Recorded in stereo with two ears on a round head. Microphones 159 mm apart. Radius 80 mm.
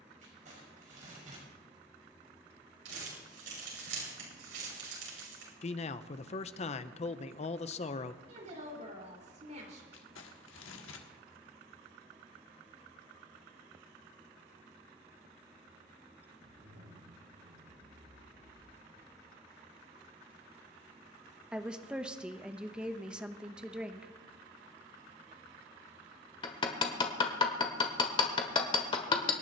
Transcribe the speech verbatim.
He now, for the first time, told me all the sorrow. Hand it over or I'll smash it. I was thirsty, and you gave me something to drink.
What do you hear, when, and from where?
0.2 s crumpling: 45° right (ahead or behind), 5.5 m
2.9 s crumpling: 80° right, 6 m
5.6 s a man speaking: 35° left (ahead or behind), 0.6 m
8.3 s a woman speaking: 45° right (ahead or behind), 4.5 m
9.9 s crumpling: 80° left, 1.4 m
16.4 s a zipper: 80° right, 4.5 m
21.5 s a woman speaking: 5° right (ahead or behind), 0.9 m
26.4 s hammering: 30° left (ahead or behind), 1.4 m